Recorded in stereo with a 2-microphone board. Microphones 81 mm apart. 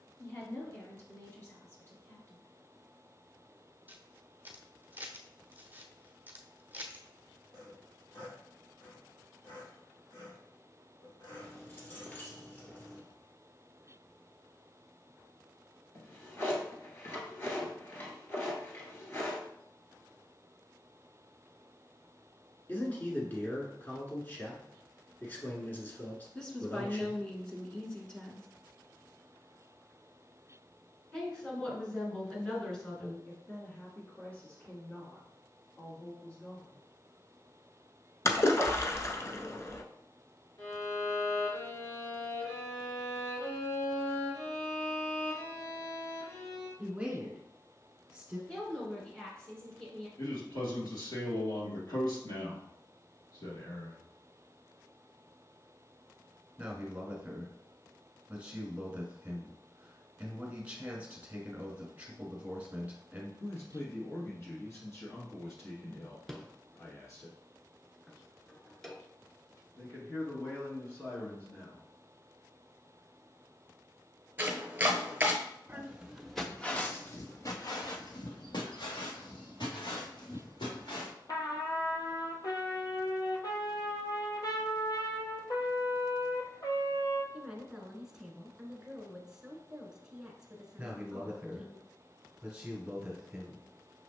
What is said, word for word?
He had no errand to the Major's house or to the captain. Isn't he the dear, comical chap? Exclaimed Missus Phillips. This was by no means an easy task. Hank somewhat resembled another Southern. If then a happy crisis came not, all hope was gone. He waited. Still, they'll know where the axe is and get me it. It is pleasant to sail along the coast now, said Eric. Now he loveth her, but she loatheth him. And when he chanced to take an oath of triple divorcement, and who has played the organ, Judy, since your uncle was taken ill? I asked it. They could hear the wailing of sirens now. Now he loveth her, but she loatheth him.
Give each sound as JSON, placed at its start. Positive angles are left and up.
{"t": 0.2, "sound": "a woman speaking", "side_deg": 30, "distance_m": 2.5}
{"t": 3.9, "sound": "a camera shutter", "side_deg": -25, "distance_m": 0.8}
{"t": 7.5, "sound": "sawing", "side_deg": 60, "distance_m": 2.5}
{"t": 11.3, "sound": "keys jangling", "side_deg": 25, "distance_m": 1.5}
{"t": 15.9, "sound": "a drawer", "side_deg": 35, "distance_m": 1.2}
{"t": 22.7, "sound": "a man speaking", "side_deg": 25, "distance_m": 1.4}
{"t": 26.4, "sound": "a woman speaking", "side_deg": 10, "distance_m": 1.2}
{"t": 31.1, "sound": "a woman speaking", "side_deg": 10, "distance_m": 1.7}
{"t": 33.3, "sound": "a woman speaking", "side_deg": 25, "distance_m": 1.5}
{"t": 38.2, "sound": "a splash", "side_deg": 35, "distance_m": 0.5}
{"t": 40.6, "sound": "a violin", "side_deg": 45, "distance_m": 2.5}
{"t": 46.8, "sound": "a woman speaking", "side_deg": -15, "distance_m": 1.7}
{"t": 48.5, "sound": "a woman speaking", "side_deg": 10, "distance_m": 1.5}
{"t": 50.2, "sound": "a man speaking", "side_deg": 55, "distance_m": 2.5}
{"t": 56.6, "sound": "a man speaking", "side_deg": -15, "distance_m": 1.1}
{"t": 63.4, "sound": "a man speaking", "side_deg": 35, "distance_m": 1.3}
{"t": 66.3, "sound": "a rattle", "side_deg": 5, "distance_m": 0.9}
{"t": 69.8, "sound": "a man speaking", "side_deg": 25, "distance_m": 1.8}
{"t": 74.4, "sound": "chopping", "side_deg": -25, "distance_m": 0.7}
{"t": 75.7, "sound": "footsteps", "side_deg": -20, "distance_m": 1.2}
{"t": 81.3, "sound": "a trumpet", "side_deg": 55, "distance_m": 0.9}
{"t": 87.3, "sound": "a woman speaking", "side_deg": -10, "distance_m": 1.1}
{"t": 90.8, "sound": "a man speaking", "side_deg": -10, "distance_m": 1.8}